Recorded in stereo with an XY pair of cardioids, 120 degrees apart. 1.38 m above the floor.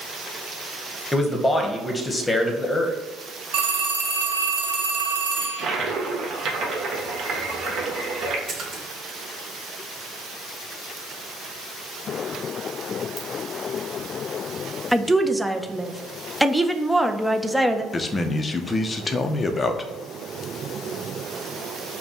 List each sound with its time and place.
1.1 s a man speaking: 15° left, 1.1 m
3.5 s a phone ringing: 60° right, 1.1 m
5.4 s a toilet flushing: 50° right, 1.4 m
8.5 s a splash: 50° right, 2.5 m
13.2 s a ringtone: 5° right, 1.3 m
14.9 s a woman speaking: 5° left, 0.5 m
17.9 s a man speaking: 30° left, 0.6 m